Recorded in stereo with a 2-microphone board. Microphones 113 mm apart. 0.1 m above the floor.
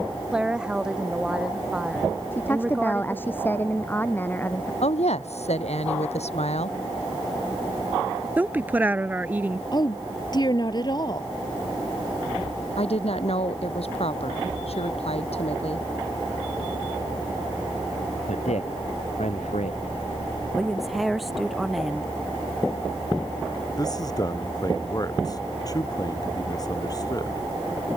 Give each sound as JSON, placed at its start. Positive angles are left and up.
{"t": 0.3, "sound": "a woman speaking", "side_deg": -5}
{"t": 2.3, "sound": "a woman speaking", "side_deg": 20}
{"t": 4.8, "sound": "a woman speaking", "side_deg": 70}
{"t": 8.4, "sound": "a woman speaking", "side_deg": -15}
{"t": 9.7, "sound": "a woman speaking", "side_deg": 40}
{"t": 12.8, "sound": "a woman speaking", "side_deg": 65}
{"t": 18.3, "sound": "a man speaking", "side_deg": 80}
{"t": 20.5, "sound": "a woman speaking", "side_deg": 0}
{"t": 23.8, "sound": "a man speaking", "side_deg": 35}